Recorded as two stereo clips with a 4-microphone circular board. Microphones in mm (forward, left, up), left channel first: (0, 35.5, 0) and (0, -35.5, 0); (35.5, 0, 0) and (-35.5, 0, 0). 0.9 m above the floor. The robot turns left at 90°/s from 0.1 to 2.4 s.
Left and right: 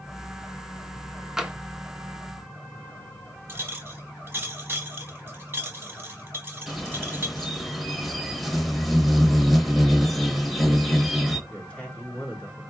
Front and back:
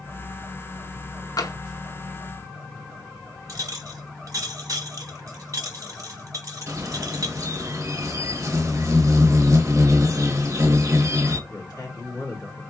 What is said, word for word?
Attacking one of them.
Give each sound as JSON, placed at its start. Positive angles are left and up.
{"t": 1.4, "sound": "tapping", "azimuth_deg": -10, "distance_m": 0.7}
{"t": 3.5, "sound": "a clink", "azimuth_deg": -145, "distance_m": 1.1}
{"t": 6.7, "sound": "a bird", "azimuth_deg": 180, "distance_m": 1.1}
{"t": 11.5, "sound": "a man speaking", "azimuth_deg": 20, "distance_m": 2.5}